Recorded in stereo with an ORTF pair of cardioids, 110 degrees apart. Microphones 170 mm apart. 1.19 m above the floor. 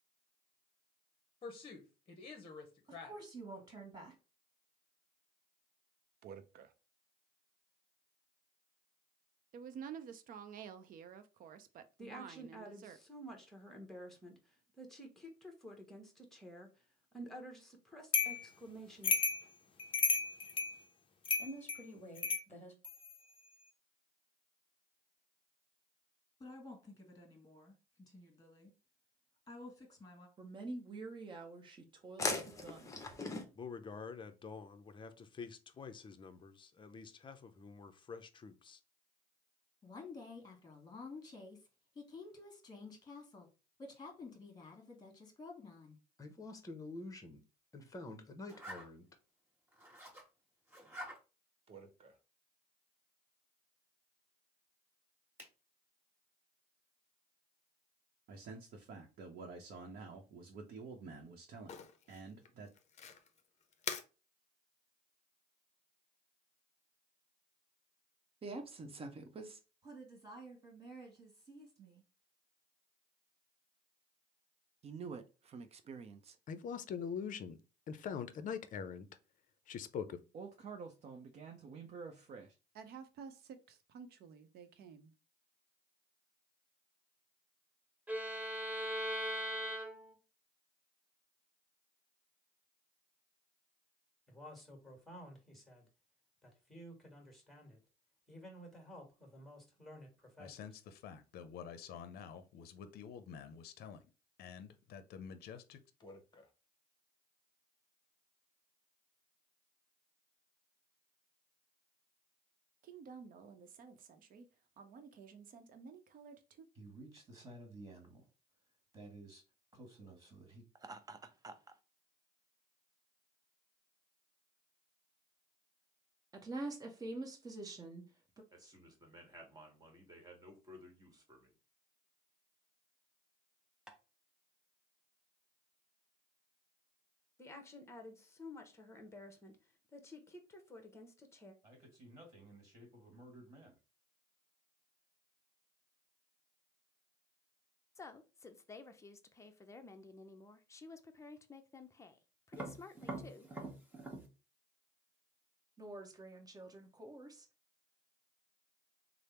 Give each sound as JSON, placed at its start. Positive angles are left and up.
{"t": 1.4, "sound": "a woman speaking", "azimuth_deg": 35, "distance_m": 0.8}
{"t": 2.9, "sound": "a woman speaking", "azimuth_deg": -25, "distance_m": 1.9}
{"t": 6.2, "sound": "a man speaking", "azimuth_deg": -65, "distance_m": 0.5}
{"t": 9.5, "sound": "a woman speaking", "azimuth_deg": -55, "distance_m": 0.5}
{"t": 12.0, "sound": "a woman speaking", "azimuth_deg": 0, "distance_m": 1.0}
{"t": 18.1, "sound": "a bell", "azimuth_deg": 35, "distance_m": 0.5}
{"t": 21.4, "sound": "a woman speaking", "azimuth_deg": 10, "distance_m": 1.6}
{"t": 22.8, "sound": "a chime", "azimuth_deg": -5, "distance_m": 1.0}
{"t": 26.4, "sound": "a woman speaking", "azimuth_deg": 20, "distance_m": 1.7}
{"t": 30.4, "sound": "a woman speaking", "azimuth_deg": -30, "distance_m": 0.7}
{"t": 32.2, "sound": "chewing", "azimuth_deg": 20, "distance_m": 0.7}
{"t": 33.5, "sound": "a man speaking", "azimuth_deg": 30, "distance_m": 0.5}
{"t": 39.8, "sound": "a woman speaking", "azimuth_deg": 25, "distance_m": 1.4}
{"t": 46.2, "sound": "a man speaking", "azimuth_deg": 20, "distance_m": 0.9}
{"t": 48.5, "sound": "a zipper", "azimuth_deg": -15, "distance_m": 1.3}
{"t": 51.7, "sound": "a man speaking", "azimuth_deg": -35, "distance_m": 1.1}
{"t": 55.4, "sound": "a finger snap", "azimuth_deg": -15, "distance_m": 1.7}
{"t": 58.3, "sound": "a man speaking", "azimuth_deg": -60, "distance_m": 0.7}
{"t": 61.7, "sound": "crumpling", "azimuth_deg": 45, "distance_m": 0.6}
{"t": 68.4, "sound": "a woman speaking", "azimuth_deg": -35, "distance_m": 0.9}
{"t": 69.8, "sound": "a woman speaking", "azimuth_deg": -25, "distance_m": 2.0}
{"t": 74.8, "sound": "a man speaking", "azimuth_deg": -40, "distance_m": 0.5}
{"t": 76.5, "sound": "a man speaking", "azimuth_deg": 50, "distance_m": 0.5}
{"t": 80.3, "sound": "a man speaking", "azimuth_deg": -45, "distance_m": 0.6}
{"t": 82.8, "sound": "a woman speaking", "azimuth_deg": -70, "distance_m": 0.7}
{"t": 88.1, "sound": "a violin", "azimuth_deg": -10, "distance_m": 1.6}
{"t": 94.3, "sound": "a man speaking", "azimuth_deg": 0, "distance_m": 1.5}
{"t": 100.4, "sound": "a man speaking", "azimuth_deg": 70, "distance_m": 0.5}
{"t": 106.0, "sound": "a man speaking", "azimuth_deg": 25, "distance_m": 0.9}
{"t": 112.8, "sound": "a woman speaking", "azimuth_deg": -55, "distance_m": 0.7}
{"t": 116.8, "sound": "a man speaking", "azimuth_deg": -25, "distance_m": 1.9}
{"t": 120.8, "sound": "laughter", "azimuth_deg": -20, "distance_m": 0.5}
{"t": 126.3, "sound": "a woman speaking", "azimuth_deg": -20, "distance_m": 0.9}
{"t": 128.5, "sound": "a man speaking", "azimuth_deg": -20, "distance_m": 1.4}
{"t": 133.9, "sound": "tapping", "azimuth_deg": -5, "distance_m": 0.6}
{"t": 137.4, "sound": "a woman speaking", "azimuth_deg": 15, "distance_m": 0.9}
{"t": 141.6, "sound": "a man speaking", "azimuth_deg": -20, "distance_m": 1.8}
{"t": 147.9, "sound": "a woman speaking", "azimuth_deg": 20, "distance_m": 0.6}
{"t": 152.5, "sound": "tapping", "azimuth_deg": -10, "distance_m": 1.0}
{"t": 155.8, "sound": "a woman speaking", "azimuth_deg": -20, "distance_m": 1.0}